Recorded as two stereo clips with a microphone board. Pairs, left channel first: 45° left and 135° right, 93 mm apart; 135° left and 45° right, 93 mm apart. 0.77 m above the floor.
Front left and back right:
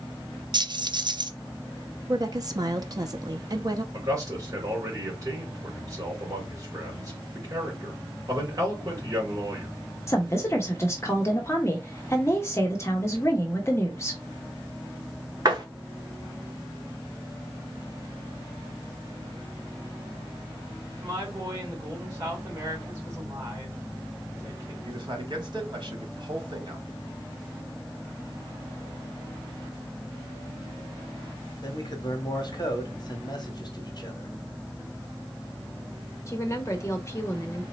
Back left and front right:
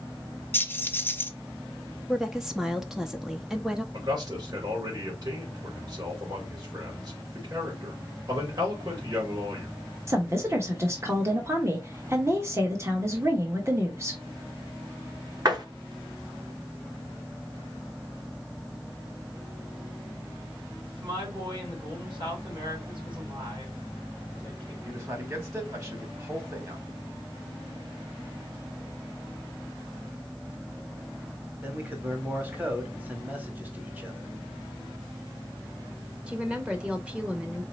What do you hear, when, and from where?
0.5 s keys jangling: 160° right, 0.6 m
2.1 s a woman speaking: 130° right, 0.7 m
3.9 s a man speaking: 85° right, 3 m
10.1 s a woman speaking: straight ahead, 1.2 m
15.4 s a door slam: 90° right, 1.7 m
20.9 s a woman speaking: 80° right, 3 m
24.8 s a man speaking: 100° right, 2 m
31.6 s a man speaking: 25° left, 1.6 m
36.3 s a woman speaking: 25° left, 1.2 m